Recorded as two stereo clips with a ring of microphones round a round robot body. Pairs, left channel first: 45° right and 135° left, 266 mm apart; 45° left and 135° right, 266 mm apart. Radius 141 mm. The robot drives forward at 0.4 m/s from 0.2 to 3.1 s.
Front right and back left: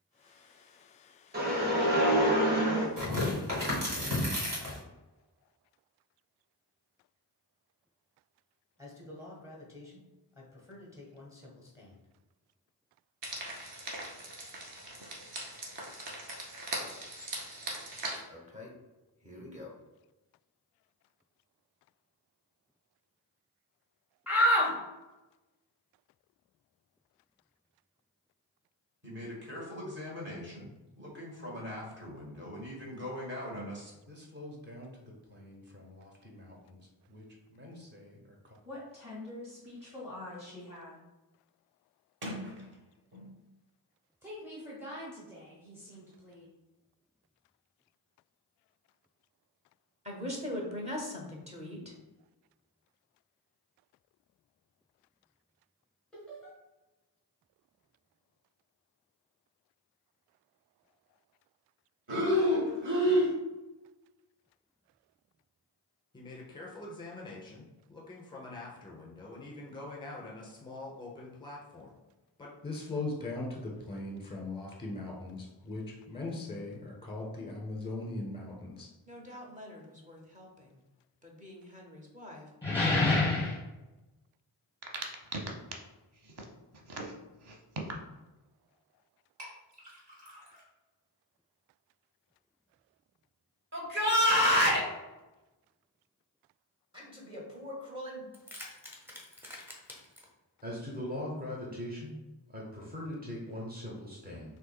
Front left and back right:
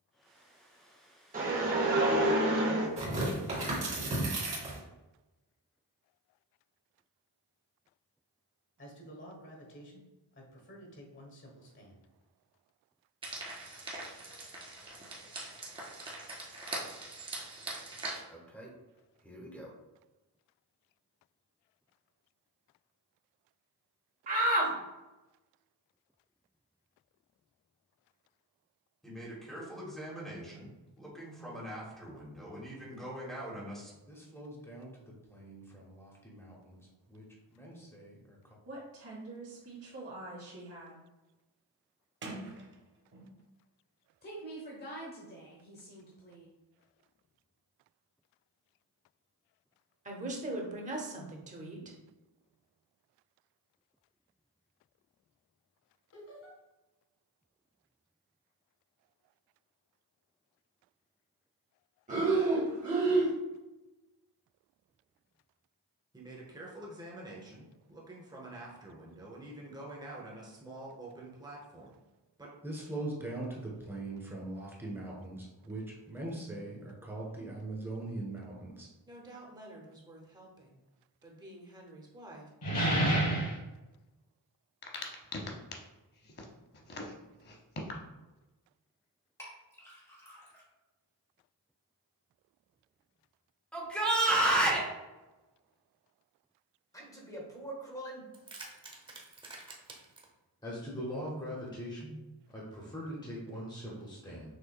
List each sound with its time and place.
1.3 s a whoosh: 175° left, 1.2 m; by 2.9 s straight behind, 1.7 m
3.0 s tearing paper: 165° left, 2 m
8.8 s a man speaking: 60° left, 1.4 m
13.2 s frying: 150° left, 1.2 m
18.3 s a man speaking: 125° left, 1.1 m
24.3 s a shout: 150° right, 0.9 m
29.0 s a man speaking: 135° left, 1.6 m
34.1 s a man speaking: 120° left, 1.1 m
38.6 s a woman speaking: 160° right, 2 m
42.2 s a sliding door: straight behind, 0.8 m
44.2 s a woman speaking: 60° left, 1.0 m
50.0 s a woman speaking: 175° right, 1.0 m
56.1 s laughter: 40° left, 1.6 m
62.1 s breathing: 170° left, 1.8 m
66.1 s a man speaking: 85° right, 1.3 m
72.6 s a man speaking: 70° right, 1.1 m
79.1 s a woman speaking: 165° left, 1.0 m
82.6 s a door slam: 35° left, 2 m
84.8 s a crack: 100° left, 0.6 m
89.4 s a clink: 125° left, 1.9 m
93.7 s a shout: 130° left, 1.9 m
96.9 s a man speaking: 100° left, 1.3 m
98.3 s keys jangling: 160° right, 0.9 m
100.6 s a man speaking: 110° left, 1.0 m